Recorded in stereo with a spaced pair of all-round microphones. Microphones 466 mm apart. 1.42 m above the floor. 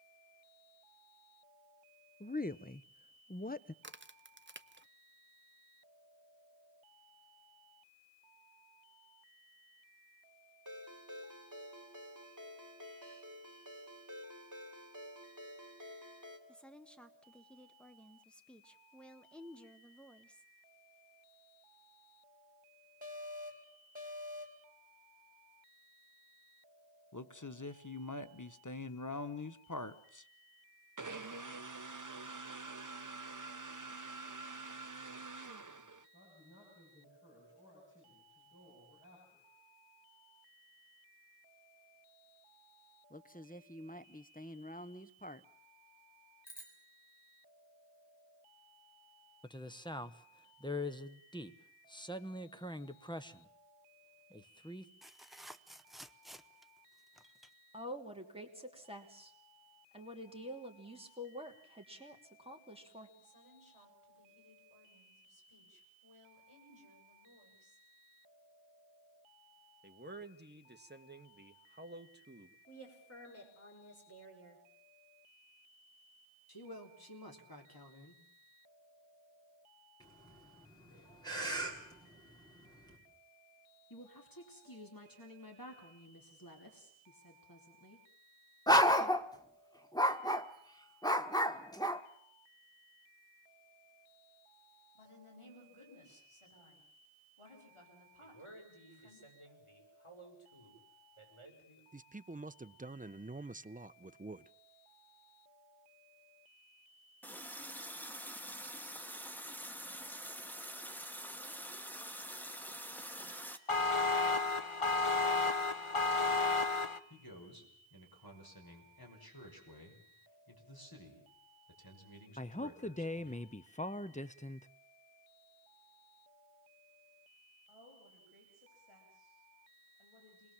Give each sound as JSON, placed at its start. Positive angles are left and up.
{"t": 2.2, "sound": "a woman speaking", "side_deg": 20, "distance_m": 0.7}
{"t": 3.8, "sound": "a crack", "side_deg": -25, "distance_m": 0.7}
{"t": 10.7, "sound": "a ringtone", "side_deg": -35, "distance_m": 3.0}
{"t": 16.5, "sound": "a woman speaking", "side_deg": 0, "distance_m": 1.6}
{"t": 23.0, "sound": "an alarm", "side_deg": -15, "distance_m": 4.0}
{"t": 27.1, "sound": "a man speaking", "side_deg": 40, "distance_m": 1.1}
{"t": 31.0, "sound": "a blender", "side_deg": -40, "distance_m": 0.9}
{"t": 36.1, "sound": "a man speaking", "side_deg": 25, "distance_m": 9.0}
{"t": 43.1, "sound": "a man speaking", "side_deg": 15, "distance_m": 1.0}
{"t": 46.5, "sound": "a bicycle bell", "side_deg": 55, "distance_m": 4.0}
{"t": 49.4, "sound": "a man speaking", "side_deg": 10, "distance_m": 1.1}
{"t": 55.0, "sound": "tearing paper", "side_deg": 0, "distance_m": 0.8}
{"t": 57.7, "sound": "a woman speaking", "side_deg": -10, "distance_m": 3.0}
{"t": 63.2, "sound": "a woman speaking", "side_deg": 80, "distance_m": 8.0}
{"t": 69.8, "sound": "a man speaking", "side_deg": -20, "distance_m": 1.5}
{"t": 72.7, "sound": "a woman speaking", "side_deg": 30, "distance_m": 6.5}
{"t": 76.5, "sound": "a man speaking", "side_deg": 45, "distance_m": 3.0}
{"t": 80.0, "sound": "breathing", "side_deg": 10, "distance_m": 4.0}
{"t": 83.9, "sound": "a woman speaking", "side_deg": 45, "distance_m": 3.0}
{"t": 88.7, "sound": "a dog barking", "side_deg": 10, "distance_m": 1.2}
{"t": 95.0, "sound": "a woman speaking", "side_deg": 85, "distance_m": 8.5}
{"t": 98.2, "sound": "a man speaking", "side_deg": 80, "distance_m": 7.5}
{"t": 101.9, "sound": "a man speaking", "side_deg": -15, "distance_m": 0.5}
{"t": 107.2, "sound": "a running tap", "side_deg": 5, "distance_m": 1.4}
{"t": 113.7, "sound": "a buzzer", "side_deg": 80, "distance_m": 1.0}
{"t": 117.1, "sound": "a man speaking", "side_deg": 45, "distance_m": 5.5}
{"t": 122.4, "sound": "a man speaking", "side_deg": 15, "distance_m": 0.6}
{"t": 127.7, "sound": "a woman speaking", "side_deg": 85, "distance_m": 6.5}